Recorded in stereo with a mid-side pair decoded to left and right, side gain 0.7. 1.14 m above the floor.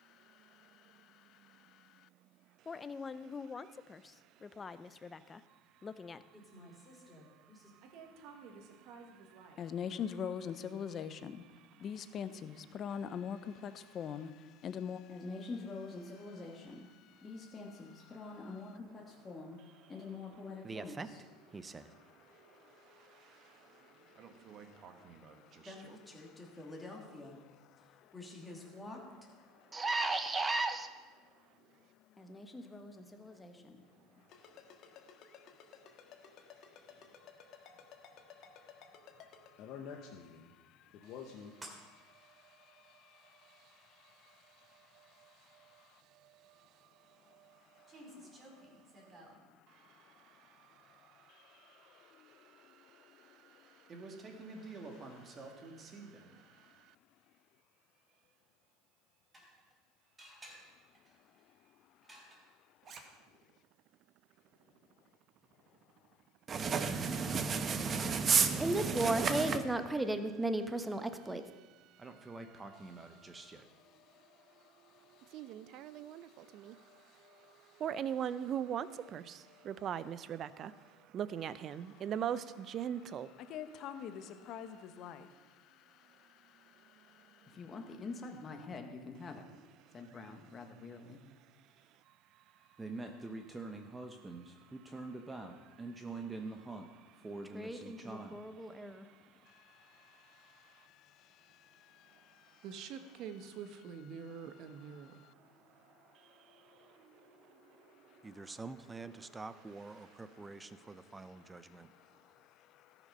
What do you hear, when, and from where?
2.6 s a woman speaking: 25° left, 0.5 m
6.3 s a woman speaking: 5° left, 4 m
7.8 s a woman speaking: 65° right, 1.7 m
9.6 s a woman speaking: 40° left, 0.6 m
15.1 s a woman speaking: 25° left, 1.4 m
20.6 s a man speaking: 20° right, 0.6 m
24.1 s a man speaking: 40° right, 1.5 m
25.6 s a woman speaking: 10° left, 2.5 m
29.7 s a scream: 20° right, 0.7 m
32.2 s a woman speaking: 15° left, 1.3 m
34.3 s a ringtone: 50° left, 1.6 m
39.6 s a man speaking: 55° left, 1.0 m
41.6 s breaking glass: 10° right, 2.5 m
47.9 s a woman speaking: 30° right, 4 m
53.9 s a man speaking: 30° right, 2.0 m
59.3 s dishes clattering: 15° right, 5 m
62.9 s a zipper: 35° right, 1.5 m
66.5 s writing: 30° right, 0.7 m
68.6 s a woman speaking: 10° right, 0.9 m
72.0 s a man speaking: 20° right, 0.9 m
75.2 s a woman speaking: 55° right, 0.5 m
77.8 s a woman speaking: 40° right, 0.5 m
83.4 s a woman speaking: 55° left, 0.9 m
87.5 s a man speaking: 30° left, 1.4 m
92.8 s a man speaking: 15° right, 0.8 m
97.4 s a woman speaking: straight ahead, 0.9 m
102.6 s a woman speaking: 55° right, 1.0 m
108.2 s a man speaking: 15° right, 0.5 m